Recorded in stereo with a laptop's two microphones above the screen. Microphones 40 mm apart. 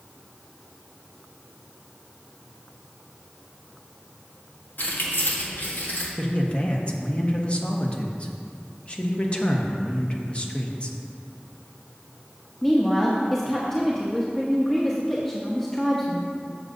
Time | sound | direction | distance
4.8 | keys jangling | 60° left (ahead or behind) | 1.3 m
6.2 | a man speaking | 35° left (ahead or behind) | 1.3 m
12.6 | a woman speaking | 10° left (ahead or behind) | 1.2 m